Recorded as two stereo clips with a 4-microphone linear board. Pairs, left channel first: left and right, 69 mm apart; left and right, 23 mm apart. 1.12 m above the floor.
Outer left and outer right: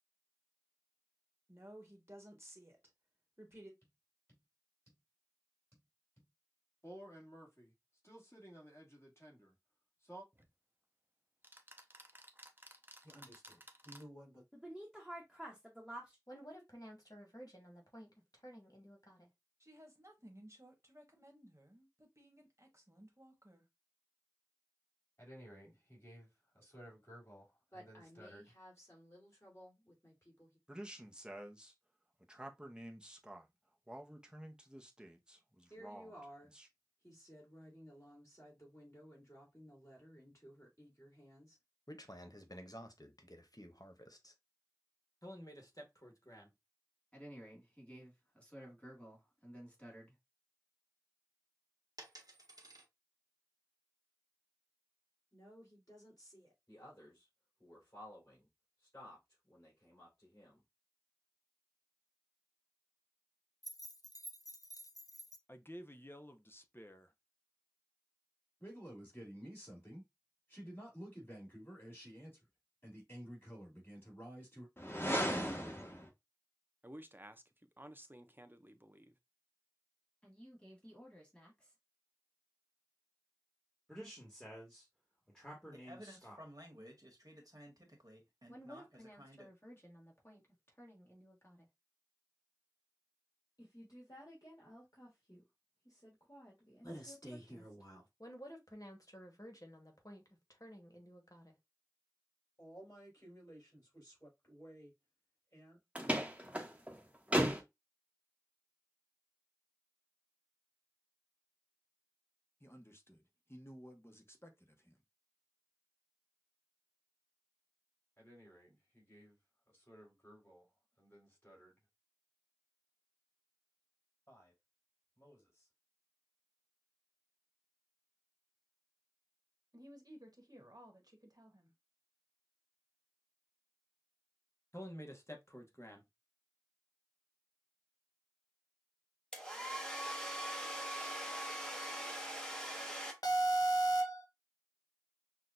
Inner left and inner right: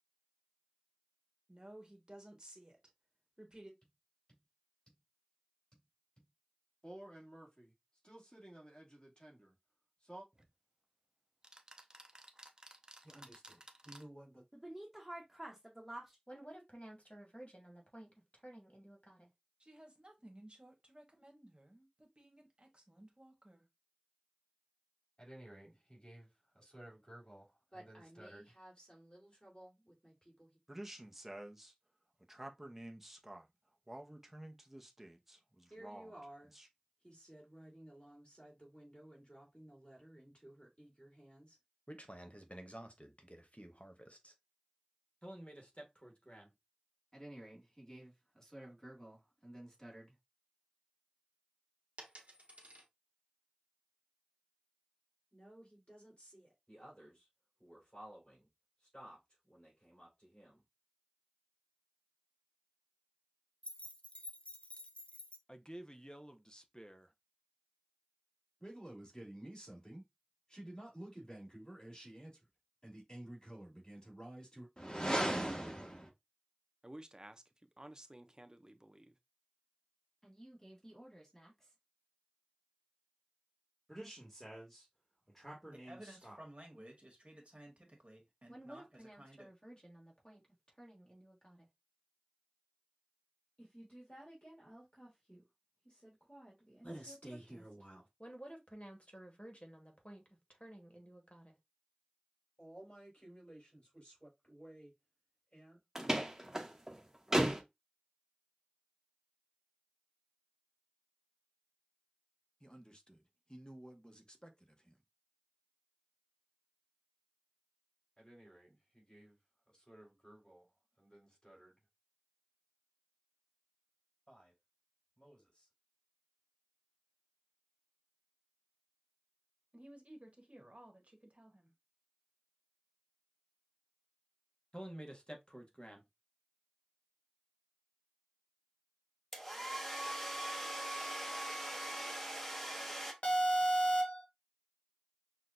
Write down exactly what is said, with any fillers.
No, he doesn't see it. Repeated. Orr and Murphy, still sitting on the edge of the tender. Salt. He understood. He knew what was. But beneath the hard crust of the lobster, one would have pronounced her a virgin on the point of turning into a goddess. She has nothing, in short, to recommend her, but being an excellent walker. At any rate, he gave a sort of gurgle, but and then I stuttered. May have some little trouble with my people. He... Tradition says a trapper named Scott, while returning to the States, was Here robbed. Here you are, he said, riding alongside the window and dropping the letter into her eager hands. Richland has been exhausted to get a few harvests. Helen made a step towards Graham. At any rate, he gave a sort of gurgle, and then stuttered. No, he doesn't see it. The others, who were following, stopped when they came up to him. I gave a yell of despair. Bigelow is getting me something. She did not look at Vancouver as she answered, and the angry color began to rise to her. I wish to ask if you honestly and candidly believe. And you gave the orders, Max. Tradition says a trapper named Scott. Evidence from language is treated scientifically and One not as a kind of... One would have pronounced her a virgin on the point of turning into a goddess. If you do that again, I'll cuff you, he said quietly. Let us stay protest. Here a while. One would have pronounced her a virgin on the point of turning into a goddess. All my accumulations were swept away, and... He understood. He knew what was expected of him. At any rate, he gave a sort of gurgle and then stuttered. Five. Moses. And he was eager to hear all that she could tell him. Helen made a step towards Graham.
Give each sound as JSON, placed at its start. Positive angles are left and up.
{"t": 1.5, "sound": "a woman speaking", "side_deg": -35, "distance_m": 1.4}
{"t": 3.8, "sound": "tapping", "side_deg": 40, "distance_m": 3.0}
{"t": 6.8, "sound": "a man speaking", "side_deg": 40, "distance_m": 1.6}
{"t": 10.3, "sound": "ticking", "side_deg": -30, "distance_m": 0.5}
{"t": 13.0, "sound": "a man speaking", "side_deg": 45, "distance_m": 3.5}
{"t": 14.5, "sound": "a woman speaking", "side_deg": 0, "distance_m": 0.9}
{"t": 16.3, "sound": "a woman speaking", "side_deg": 60, "distance_m": 1.4}
{"t": 19.6, "sound": "a woman speaking", "side_deg": -45, "distance_m": 1.2}
{"t": 25.2, "sound": "a man speaking", "side_deg": 40, "distance_m": 3.0}
{"t": 27.7, "sound": "a woman speaking", "side_deg": 40, "distance_m": 2.5}
{"t": 30.7, "sound": "a man speaking", "side_deg": -10, "distance_m": 0.6}
{"t": 35.7, "sound": "a woman speaking", "side_deg": 45, "distance_m": 2.5}
{"t": 41.9, "sound": "a man speaking", "side_deg": 65, "distance_m": 0.7}
{"t": 45.2, "sound": "a man speaking", "side_deg": 55, "distance_m": 1.2}
{"t": 47.1, "sound": "a man speaking", "side_deg": 20, "distance_m": 1.9}
{"t": 52.0, "sound": "a dropped coin", "side_deg": -65, "distance_m": 1.1}
{"t": 55.3, "sound": "a woman speaking", "side_deg": 60, "distance_m": 3.5}
{"t": 56.7, "sound": "a man speaking", "side_deg": 45, "distance_m": 3.0}
{"t": 63.6, "sound": "keys jangling", "side_deg": 55, "distance_m": 0.5}
{"t": 65.5, "sound": "a man speaking", "side_deg": 30, "distance_m": 0.5}
{"t": 68.6, "sound": "a man speaking", "side_deg": 35, "distance_m": 2.5}
{"t": 74.8, "sound": "a whoosh", "side_deg": 35, "distance_m": 0.8}
{"t": 76.8, "sound": "a man speaking", "side_deg": -30, "distance_m": 0.5}
{"t": 80.2, "sound": "a woman speaking", "side_deg": 15, "distance_m": 1.7}
{"t": 83.9, "sound": "a man speaking", "side_deg": 10, "distance_m": 1.3}
{"t": 85.7, "sound": "a man speaking", "side_deg": -60, "distance_m": 1.4}
{"t": 88.5, "sound": "a woman speaking", "side_deg": 40, "distance_m": 1.4}
{"t": 93.6, "sound": "a woman speaking", "side_deg": 60, "distance_m": 1.4}
{"t": 96.8, "sound": "a man speaking", "side_deg": 65, "distance_m": 2.5}
{"t": 98.2, "sound": "a woman speaking", "side_deg": 55, "distance_m": 1.1}
{"t": 102.6, "sound": "a woman speaking", "side_deg": 50, "distance_m": 3.5}
{"t": 106.0, "sound": "a door slam", "side_deg": -20, "distance_m": 0.8}
{"t": 112.6, "sound": "a man speaking", "side_deg": 35, "distance_m": 0.8}
{"t": 118.2, "sound": "a man speaking", "side_deg": 35, "distance_m": 3.5}
{"t": 124.3, "sound": "a man speaking", "side_deg": 45, "distance_m": 4.0}
{"t": 129.7, "sound": "a woman speaking", "side_deg": -65, "distance_m": 1.1}
{"t": 134.7, "sound": "a man speaking", "side_deg": 40, "distance_m": 0.9}
{"t": 139.3, "sound": "a hair dryer", "side_deg": 10, "distance_m": 0.8}
{"t": 143.2, "sound": "an alarm", "side_deg": 70, "distance_m": 0.9}